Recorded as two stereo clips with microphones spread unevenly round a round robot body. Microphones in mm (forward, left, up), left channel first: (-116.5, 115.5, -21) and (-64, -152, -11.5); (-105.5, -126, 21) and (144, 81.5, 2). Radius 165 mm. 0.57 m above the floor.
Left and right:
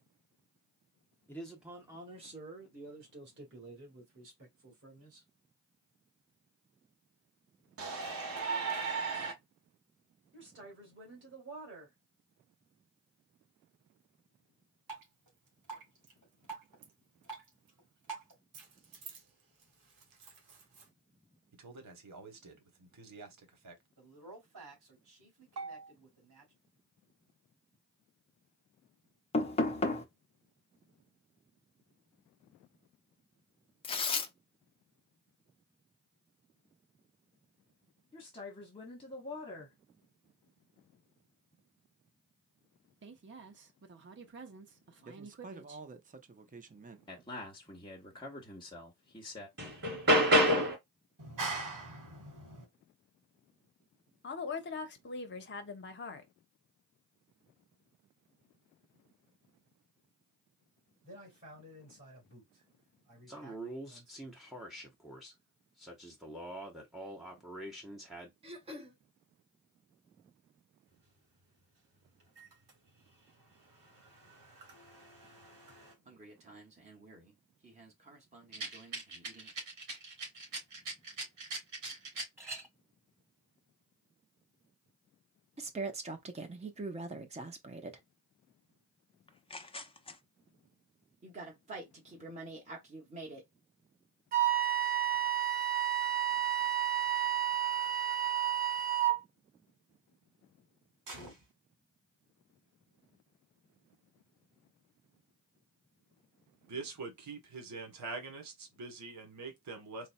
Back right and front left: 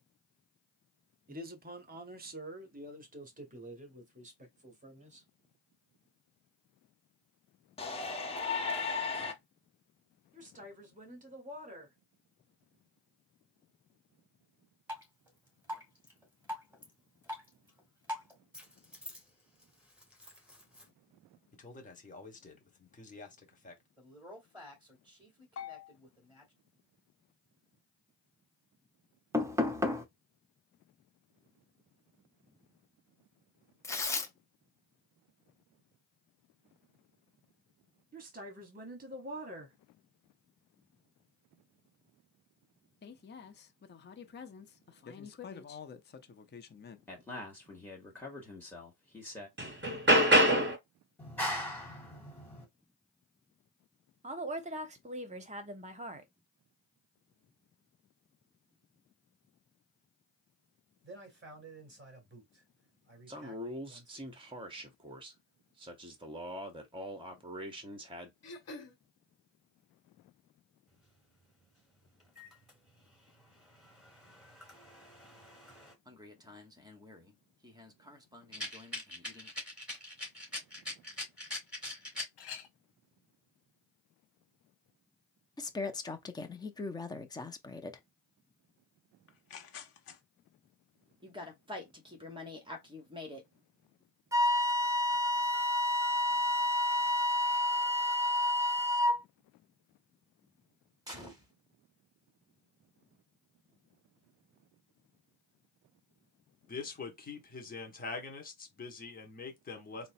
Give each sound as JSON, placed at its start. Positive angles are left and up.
{"t": 1.3, "sound": "a man speaking", "azimuth_deg": 30, "distance_m": 0.7}
{"t": 7.8, "sound": "a shout", "azimuth_deg": -70, "distance_m": 1.5}
{"t": 10.3, "sound": "a woman speaking", "azimuth_deg": -25, "distance_m": 2.5}
{"t": 14.9, "sound": "dripping", "azimuth_deg": -45, "distance_m": 3.0}
{"t": 18.5, "sound": "keys jangling", "azimuth_deg": -45, "distance_m": 1.6}
{"t": 21.5, "sound": "a man speaking", "azimuth_deg": -75, "distance_m": 1.5}
{"t": 24.0, "sound": "a man speaking", "azimuth_deg": -40, "distance_m": 2.5}
{"t": 25.6, "sound": "a bell", "azimuth_deg": -95, "distance_m": 1.0}
{"t": 29.3, "sound": "knocking", "azimuth_deg": 100, "distance_m": 0.5}
{"t": 33.8, "sound": "tearing paper", "azimuth_deg": 140, "distance_m": 0.6}
{"t": 38.1, "sound": "a woman speaking", "azimuth_deg": 50, "distance_m": 1.1}
{"t": 43.0, "sound": "a woman speaking", "azimuth_deg": -95, "distance_m": 0.7}
{"t": 45.0, "sound": "a man speaking", "azimuth_deg": -110, "distance_m": 0.6}
{"t": 47.1, "sound": "a man speaking", "azimuth_deg": 135, "distance_m": 1.1}
{"t": 49.6, "sound": "hammering", "azimuth_deg": -20, "distance_m": 2.0}
{"t": 51.2, "sound": "a clap", "azimuth_deg": -55, "distance_m": 2.0}
{"t": 54.2, "sound": "a woman speaking", "azimuth_deg": 95, "distance_m": 0.8}
{"t": 61.0, "sound": "a man speaking", "azimuth_deg": -15, "distance_m": 2.5}
{"t": 63.3, "sound": "a man speaking", "azimuth_deg": 15, "distance_m": 0.8}
{"t": 68.4, "sound": "throat clearing", "azimuth_deg": -140, "distance_m": 1.3}
{"t": 70.9, "sound": "a microwave", "azimuth_deg": -50, "distance_m": 2.5}
{"t": 76.0, "sound": "a man speaking", "azimuth_deg": -25, "distance_m": 1.2}
{"t": 78.5, "sound": "a rattle", "azimuth_deg": -45, "distance_m": 3.0}
{"t": 82.4, "sound": "a clink", "azimuth_deg": -160, "distance_m": 1.5}
{"t": 85.6, "sound": "a woman speaking", "azimuth_deg": -75, "distance_m": 0.6}
{"t": 89.3, "sound": "tearing paper", "azimuth_deg": 175, "distance_m": 0.8}
{"t": 91.2, "sound": "a woman speaking", "azimuth_deg": -20, "distance_m": 1.2}
{"t": 94.3, "sound": "a flute", "azimuth_deg": -30, "distance_m": 0.7}
{"t": 101.1, "sound": "a gunshot", "azimuth_deg": -40, "distance_m": 2.0}
{"t": 106.7, "sound": "a man speaking", "azimuth_deg": -80, "distance_m": 1.6}